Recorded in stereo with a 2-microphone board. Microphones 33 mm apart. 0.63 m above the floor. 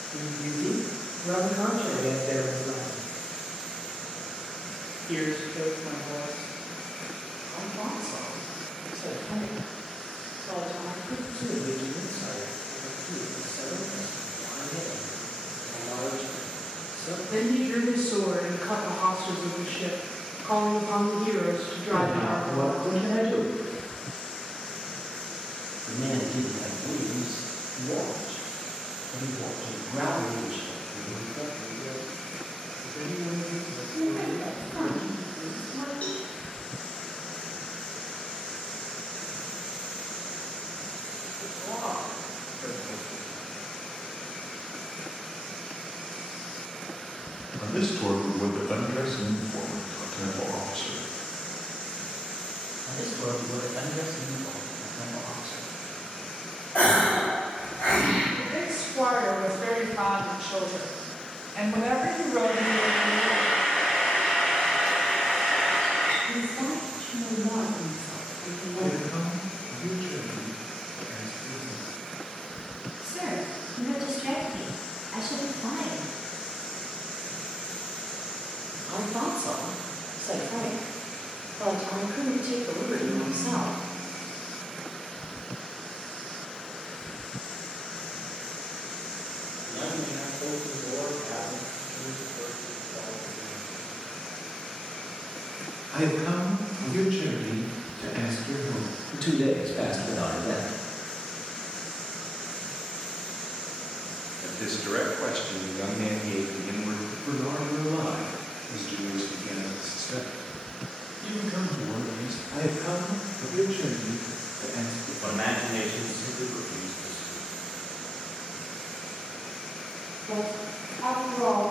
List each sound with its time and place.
0.1 s a man speaking: 30° left (ahead or behind), 2.0 m; by 3.0 s 25° right (ahead or behind), 1.5 m
5.1 s a man speaking: 15° left (ahead or behind), 0.7 m
7.5 s a woman speaking: 25° right (ahead or behind), 1.1 m
11.3 s a man speaking: 40° left (ahead or behind), 0.8 m
17.3 s a woman speaking: 30° left (ahead or behind), 1.2 m
21.9 s a man speaking: 20° right (ahead or behind), 1.2 m
25.9 s a woman speaking: 25° right (ahead or behind), 1.1 m
31.5 s a man speaking: 35° left (ahead or behind), 2.0 m
33.9 s a woman speaking: 45° left (ahead or behind), 1.6 m
36.0 s a cowbell: 45° left (ahead or behind), 0.7 m
41.4 s a man speaking: 30° left (ahead or behind), 0.8 m
47.6 s a man speaking: 15° left (ahead or behind), 0.7 m
52.9 s a man speaking: 40° right (ahead or behind), 0.8 m
56.8 s a gasp: 60° left (ahead or behind), 1.2 m
58.4 s a woman speaking: 15° right (ahead or behind), 1.2 m
62.4 s frying: 45° left (ahead or behind), 1.2 m
66.3 s a woman speaking: 30° left (ahead or behind), 1.2 m
68.8 s a man speaking: 40° left (ahead or behind), 0.9 m
73.0 s a woman speaking: 15° right (ahead or behind), 1.1 m
78.9 s a woman speaking: 45° right (ahead or behind), 0.7 m
83.0 s a ringtone: 65° left (ahead or behind), 1.1 m
89.6 s a man speaking: 15° right (ahead or behind), 1.5 m
95.9 s a man speaking: 5° left (ahead or behind), 1.8 m
99.1 s a man speaking: 25° left (ahead or behind), 0.7 m
104.4 s a man speaking: 15° left (ahead or behind), 0.6 m
107.1 s a man speaking: 25° right (ahead or behind), 1.2 m
112.5 s a man speaking: 5° left (ahead or behind), 1.3 m
115.2 s a man speaking: 25° left (ahead or behind), 1.1 m
120.3 s a woman speaking: 25° left (ahead or behind), 1.6 m